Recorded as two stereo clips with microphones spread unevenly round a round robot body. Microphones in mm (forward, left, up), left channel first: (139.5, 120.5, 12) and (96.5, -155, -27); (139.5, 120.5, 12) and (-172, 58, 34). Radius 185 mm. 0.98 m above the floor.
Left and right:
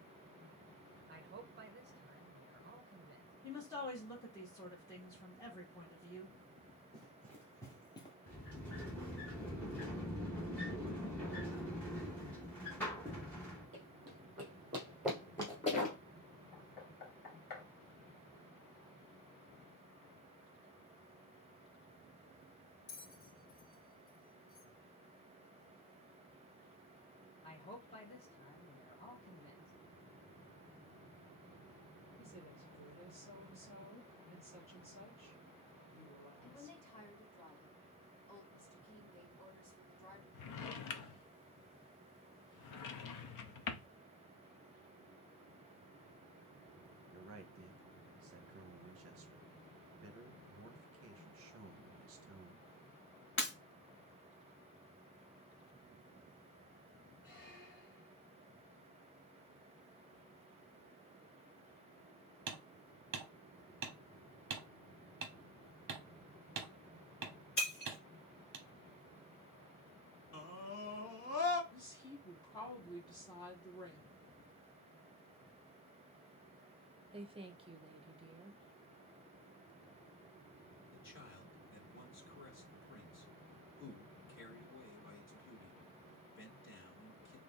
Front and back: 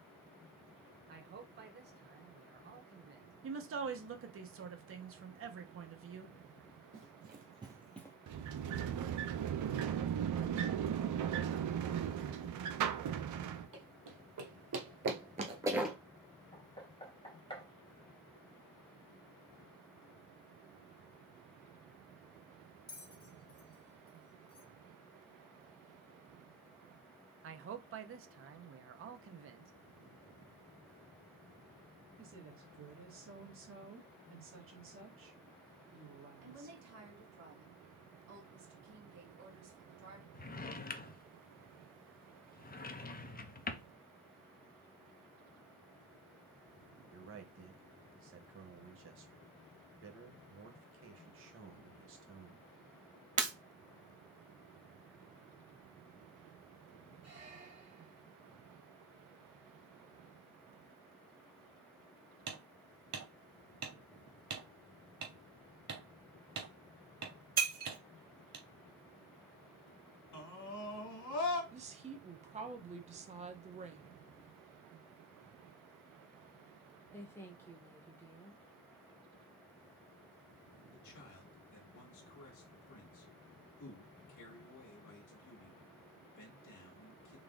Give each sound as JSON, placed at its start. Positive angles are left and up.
{"t": 1.1, "sound": "a man speaking", "azimuth_deg": -115, "distance_m": 0.6}
{"t": 3.4, "sound": "a woman speaking", "azimuth_deg": 165, "distance_m": 0.9}
{"t": 6.9, "sound": "running footsteps", "azimuth_deg": 160, "distance_m": 1.4}
{"t": 8.3, "sound": "a sliding door", "azimuth_deg": 170, "distance_m": 0.6}
{"t": 13.7, "sound": "running footsteps", "azimuth_deg": -160, "distance_m": 2.0}
{"t": 16.5, "sound": "knocking", "azimuth_deg": 85, "distance_m": 1.8}
{"t": 22.9, "sound": "a bell", "azimuth_deg": 75, "distance_m": 2.5}
{"t": 27.4, "sound": "a man speaking", "azimuth_deg": 155, "distance_m": 0.6}
{"t": 32.2, "sound": "a woman speaking", "azimuth_deg": 140, "distance_m": 1.9}
{"t": 36.4, "sound": "a woman speaking", "azimuth_deg": 155, "distance_m": 1.9}
{"t": 40.3, "sound": "a drawer", "azimuth_deg": 80, "distance_m": 0.6}
{"t": 47.1, "sound": "a man speaking", "azimuth_deg": -120, "distance_m": 0.7}
{"t": 53.4, "sound": "breaking glass", "azimuth_deg": 130, "distance_m": 1.4}
{"t": 57.2, "sound": "a squeak", "azimuth_deg": 135, "distance_m": 2.5}
{"t": 62.5, "sound": "hammering", "azimuth_deg": -125, "distance_m": 0.8}
{"t": 67.6, "sound": "breaking glass", "azimuth_deg": 130, "distance_m": 2.5}
{"t": 70.3, "sound": "a scream", "azimuth_deg": 40, "distance_m": 1.8}
{"t": 71.7, "sound": "a woman speaking", "azimuth_deg": 155, "distance_m": 0.6}
{"t": 77.1, "sound": "a woman speaking", "azimuth_deg": -60, "distance_m": 0.6}
{"t": 80.9, "sound": "a man speaking", "azimuth_deg": 35, "distance_m": 1.6}